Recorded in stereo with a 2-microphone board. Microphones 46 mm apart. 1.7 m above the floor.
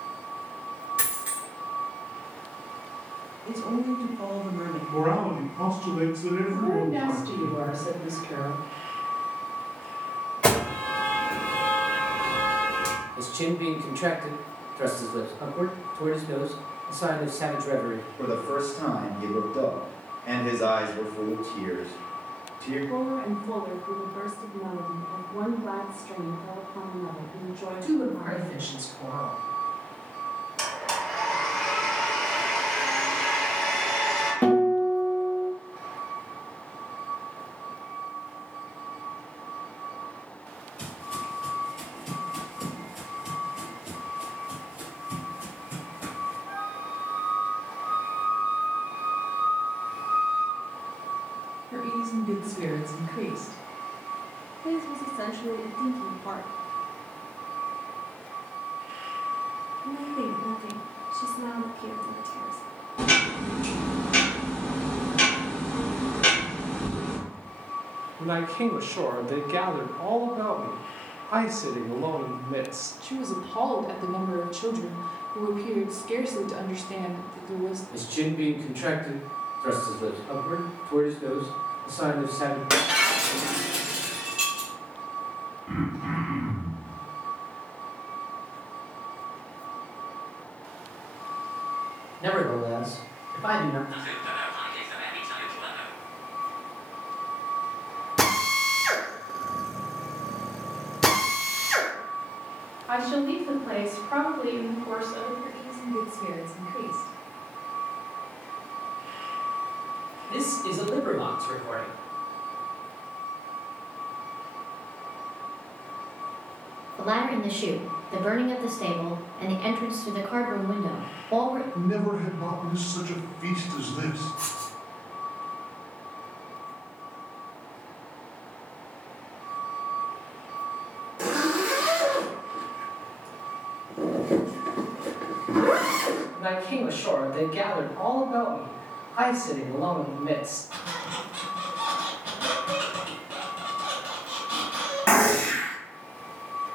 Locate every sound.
1.0 s a dropped coin: 45° right (ahead or behind), 1.4 m
3.5 s a woman speaking: 75° right (ahead or behind), 1.0 m
4.9 s a man speaking: 55° right (ahead or behind), 1.4 m
6.5 s a woman speaking: 70° right (ahead or behind), 1.6 m
10.4 s an alarm: 20° left (ahead or behind), 1.1 m
13.2 s a man speaking: 70° right (ahead or behind), 0.8 m
18.2 s a man speaking: 60° left (ahead or behind), 1.2 m
22.9 s a woman speaking: 50° left (ahead or behind), 0.7 m
27.8 s a woman speaking: 55° right (ahead or behind), 1.9 m
30.6 s a blender: 10° left (ahead or behind), 1.7 m
34.4 s a guitar: 35° left (ahead or behind), 0.6 m
40.8 s footsteps: 30° left (ahead or behind), 1.8 m; by 46.4 s 50° right (ahead or behind), 3 m
46.5 s a flute: 50° right (ahead or behind), 1.4 m
51.7 s a woman speaking: 15° left (ahead or behind), 0.9 m
54.6 s a woman speaking: 65° left (ahead or behind), 0.6 m
59.8 s a woman speaking: 45° left (ahead or behind), 1.0 m
63.0 s ticking: 30° left (ahead or behind), 1.0 m
68.2 s a man speaking: 85° right, 0.5 m
73.0 s a woman speaking: 15° right (ahead or behind), 0.6 m
77.9 s a man speaking: 85° right, 1.9 m
82.7 s breaking glass: 25° right (ahead or behind), 1.1 m
85.7 s throat clearing: 10° right (ahead or behind), 1.3 m
92.2 s a man speaking: 65° left (ahead or behind), 1.4 m
93.9 s whispering: 70° right (ahead or behind), 1.3 m
98.2 s a drill: 5° left (ahead or behind), 0.6 m
102.9 s a woman speaking: 65° right (ahead or behind), 1.5 m
105.4 s a woman speaking: 80° left, 1.1 m
110.3 s a man speaking: 70° left (ahead or behind), 1.5 m
117.0 s a woman speaking: 40° right (ahead or behind), 1.0 m
121.7 s a man speaking: 65° left (ahead or behind), 1.3 m
124.4 s writing: 35° left (ahead or behind), 1.1 m
131.2 s a zipper: 40° right (ahead or behind), 1.4 m
136.3 s a man speaking: 75° left (ahead or behind), 1.4 m
140.7 s a squeak: 50° right (ahead or behind), 1.1 m
145.1 s a gunshot: 65° left (ahead or behind), 1.3 m